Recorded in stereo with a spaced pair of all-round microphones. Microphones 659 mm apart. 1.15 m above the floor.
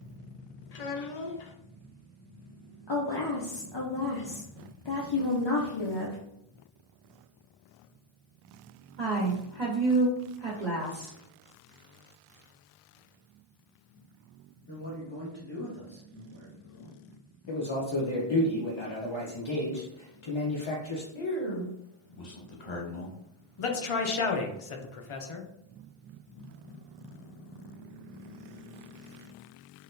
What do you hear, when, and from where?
0.7 s a child speaking: 75° left (ahead or behind), 0.6 m
2.9 s a woman speaking: 45° left (ahead or behind), 0.5 m
9.0 s a woman speaking: 85° right, 1.2 m
14.7 s a man speaking: 20° left (ahead or behind), 0.9 m
17.5 s a man speaking: 45° left (ahead or behind), 0.6 m
21.1 s a man speaking: 85° left, 1.0 m
23.6 s a man speaking: 50° left (ahead or behind), 0.5 m